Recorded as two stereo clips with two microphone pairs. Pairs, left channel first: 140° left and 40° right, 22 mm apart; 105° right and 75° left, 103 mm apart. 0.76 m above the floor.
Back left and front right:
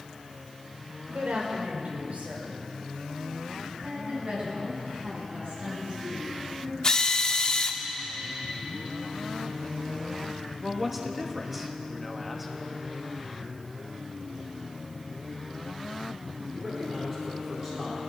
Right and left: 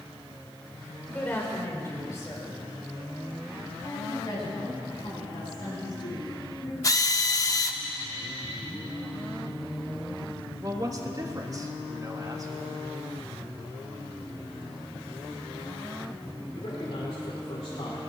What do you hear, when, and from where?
1.1 s a woman speaking: 30° right, 2 m; by 6.7 s 60° right, 8 m
6.8 s a drill: 160° right, 0.8 m
10.6 s a man speaking: 40° left, 1.3 m
16.6 s a man speaking: 100° right, 3 m